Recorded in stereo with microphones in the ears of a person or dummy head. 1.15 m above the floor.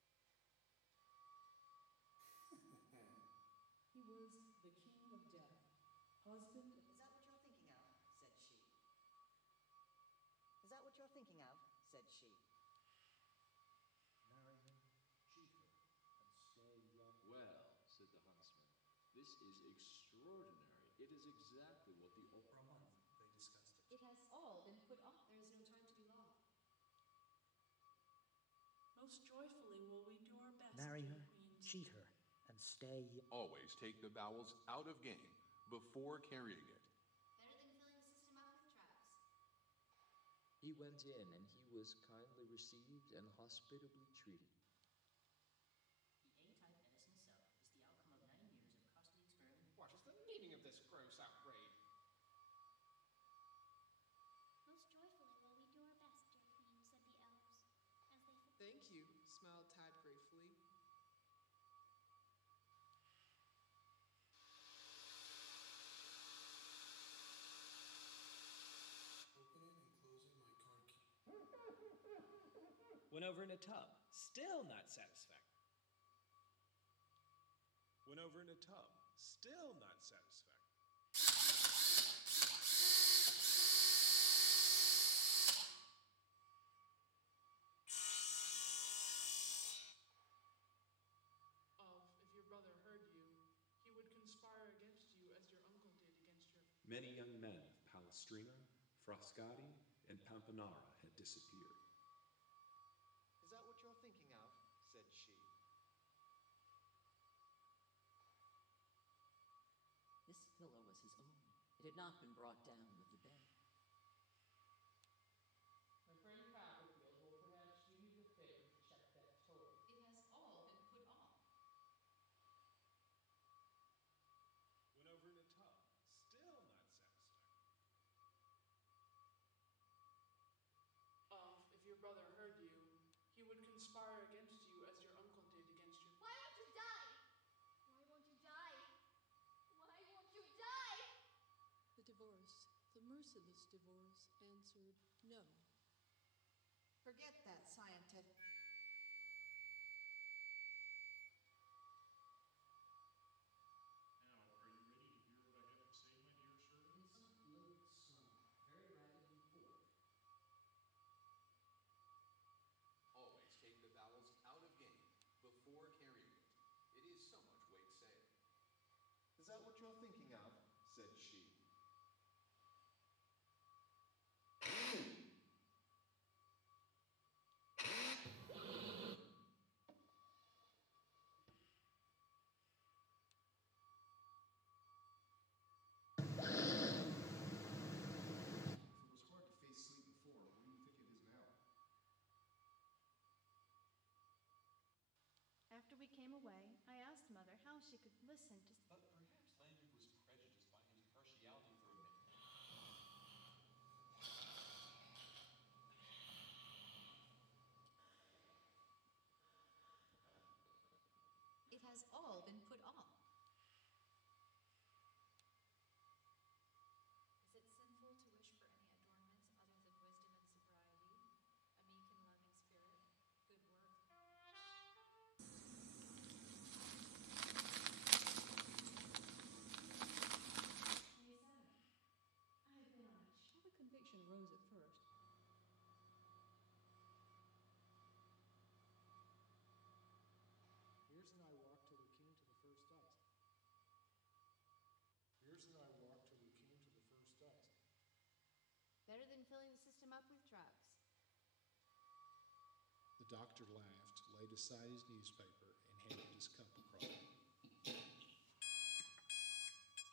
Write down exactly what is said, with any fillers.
He was the king of death, husband... Is that what you're thinking of? Said she. Is that what you're thinking of? Said she. Marry him, cheat her, and stay young. Well, said the huntsman, this is extraordinary. It is exactly what the... For a month, they discussed it. It has all been put off. There is no time to be lost. Most joyfully will we do our best. Marry her, cheat her, and stay... Always take the vowels out of game before carrying it. Better than filling the system up with traps. He went in, and he was kindly received and hospitably treated. The A-type medicine cell is the outcome of nine years of costly experiment. What is the meaning of this gross outrage? Most joyfully will we do our best, dear queen, said the elves. As they... Thank you, smiled Tad gratefully. Opening and closing my card key. Went over in a tub. Still not satisfactory. Went over in a tub. Still not satisfactory. If your brother heard you, he would conspire against you as your uncle did against your... Many young men of Palestrina, Frascati, and Pampanara had disappeared. Is that what you're thinking of? Said she. This pillow was his own. It had not been brought down with the bed. My friend Copperfield will perhaps do you the favor to check that total. It has all been put off. Went over in a tub. Still not satisfied. Um, if your brother heard you, he would conspire against you as your uncle did against your... Why won't you die? Why won't you die? Why won't you die? The divorce, the merciless divorce, answered no. Forget that, scientific. Now, are you ready to hear what I have to say, my dear servants? It's a low song, very ragged and poor. Always take the vowels out of game before carrying it. It is so much weight saved. Is that what you're thinking of? Said she. After we came away, I asked Mother how she could listen to... But perhaps Landry was prejudiced by his partiality for a minute. It has all been put off. Is it sinful to wish for any adornments other than wisdom and sobriety, a meek and loving spirit, good work? The conviction rose at first. Pierce and I walked till we came to the first ice. Pierce and I walked till we came to the first ice. Better than filling the system up with drugs. The doctor laughed, laid aside his newspaper, and handed his cup across.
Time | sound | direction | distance
2.2 | laughter | 30° right (ahead or behind) | 3 m
3.9 | a woman speaking | 35° right (ahead or behind) | 2.5 m
6.9 | a man speaking | 45° right (ahead or behind) | 4 m
10.6 | a man speaking | 15° left (ahead or behind) | 0.8 m
14.2 | a man speaking | 80° right | 2.5 m
17.2 | a man speaking | 65° left (ahead or behind) | 1.1 m
22.5 | a man speaking | 70° right (ahead or behind) | 4.5 m
23.9 | a woman speaking | 25° right (ahead or behind) | 2 m
25.3 | a woman speaking | 50° right (ahead or behind) | 7 m
28.9 | a woman speaking | 85° right | 3 m
30.7 | a man speaking | 10° left (ahead or behind) | 0.6 m
33.3 | a man speaking | 10° left (ahead or behind) | 0.7 m
37.4 | a woman speaking | 85° right | 9 m
40.6 | a man speaking | 15° left (ahead or behind) | 0.8 m
46.2 | a man speaking | 80° right | 6 m
49.8 | a man speaking | 40° right (ahead or behind) | 3 m
54.7 | a woman speaking | 70° right (ahead or behind) | 2.5 m
58.6 | a woman speaking | 60° left (ahead or behind) | 1.3 m
64.3 | a hair dryer | 75° left (ahead or behind) | 0.9 m
69.3 | keys jangling | 50° right (ahead or behind) | 3.5 m
71.3 | a squeak | 30° right (ahead or behind) | 3 m
73.1 | a man speaking | 35° left (ahead or behind) | 0.6 m
78.1 | a man speaking | 20° right (ahead or behind) | 0.8 m
81.1 | a drill | 55° right (ahead or behind) | 4 m
87.9 | sawing | 30° left (ahead or behind) | 0.6 m
91.8 | a woman speaking | 70° right (ahead or behind) | 3.5 m
96.8 | a man speaking | 35° left (ahead or behind) | 0.8 m
103.4 | a man speaking | 10° right (ahead or behind) | 1.4 m
110.3 | a woman speaking | 15° left (ahead or behind) | 1.1 m
116.1 | a woman speaking | 15° right (ahead or behind) | 5 m
119.9 | a woman speaking | 35° right (ahead or behind) | 8.5 m
124.9 | a man speaking | 55° right (ahead or behind) | 2.5 m
131.3 | a woman speaking | 45° right (ahead or behind) | 4.5 m
136.2 | a shout | 10° right (ahead or behind) | 2 m
142.0 | a woman speaking | 25° right (ahead or behind) | 0.8 m
147.1 | a woman speaking | 75° right (ahead or behind) | 1.9 m
148.4 | a flute | 25° right (ahead or behind) | 1.1 m
154.2 | a man speaking | 75° right (ahead or behind) | 9 m
156.9 | a man speaking | 10° left (ahead or behind) | 6 m
163.1 | a man speaking | 15° right (ahead or behind) | 4 m
169.4 | a man speaking | 5° left (ahead or behind) | 2.5 m
174.6 | a drill | 35° left (ahead or behind) | 1.8 m
178.2 | breathing | 30° right (ahead or behind) | 1.3 m
179.9 | a drawer | 40° right (ahead or behind) | 1.7 m
186.2 | breathing | 15° left (ahead or behind) | 0.8 m
188.9 | a man speaking | 60° right (ahead or behind) | 9.5 m
195.7 | a woman speaking | 5° right (ahead or behind) | 1.3 m
198.9 | a man speaking | 5° right (ahead or behind) | 5.5 m
202.2 | snoring | 50° right (ahead or behind) | 3.5 m
208.0 | whispering | 10° right (ahead or behind) | 1.4 m
211.7 | a woman speaking | 70° right (ahead or behind) | 1.0 m
217.4 | a woman speaking | 85° right | 4.5 m
224.1 | a trumpet | 10° left (ahead or behind) | 3.5 m
225.4 | crumpling | 55° right (ahead or behind) | 0.8 m
231.1 | a woman speaking | 40° right (ahead or behind) | 8.5 m
233.5 | a woman speaking | 75° right (ahead or behind) | 0.9 m
235.1 | a microwave | 5° right (ahead or behind) | 7.5 m
241.1 | a man speaking | 55° left (ahead or behind) | 1.3 m
245.4 | a man speaking | 65° right (ahead or behind) | 4.5 m
249.1 | a woman speaking | 80° left | 0.5 m
253.2 | a man speaking | 40° right (ahead or behind) | 0.7 m
256.1 | ticking | 55° right (ahead or behind) | 8.5 m
258.6 | an alarm clock | 45° left (ahead or behind) | 0.9 m